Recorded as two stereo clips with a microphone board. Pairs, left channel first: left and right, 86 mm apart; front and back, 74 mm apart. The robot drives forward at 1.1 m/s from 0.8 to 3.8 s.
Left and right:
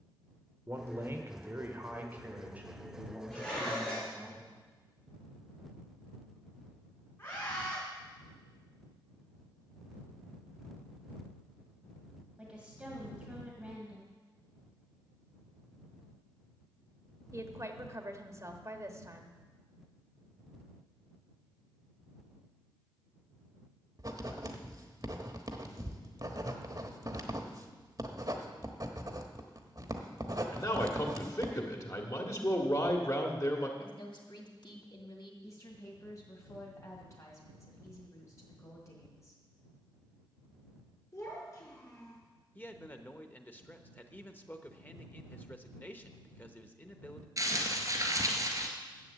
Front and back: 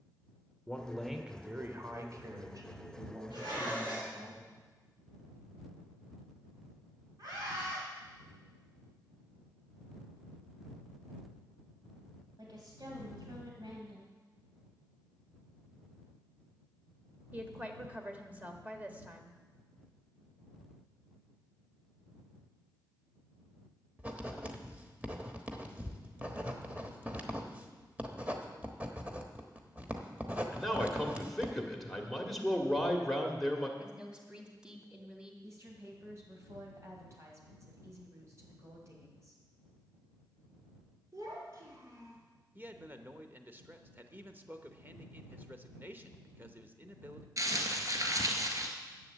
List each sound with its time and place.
0.7 s a man speaking: 65° right, 1.2 m; by 4.3 s 170° right, 3.5 m
3.3 s dishes clattering: 170° left, 5 m; by 4.1 s 175° left, 5.5 m
7.2 s a scream: 150° left, 3 m
12.4 s a woman speaking: 170° right, 2 m
17.3 s a woman speaking: 120° right, 1.4 m
24.0 s writing: 115° right, 1.2 m
30.5 s a man speaking: 85° left, 1.7 m
33.8 s a woman speaking: 100° left, 2.5 m
35.4 s a woman speaking: 135° left, 2 m
41.1 s a child speaking: 140° left, 5 m
42.5 s a man speaking: 140° left, 0.9 m
47.4 s crumpling: 140° right, 1.7 m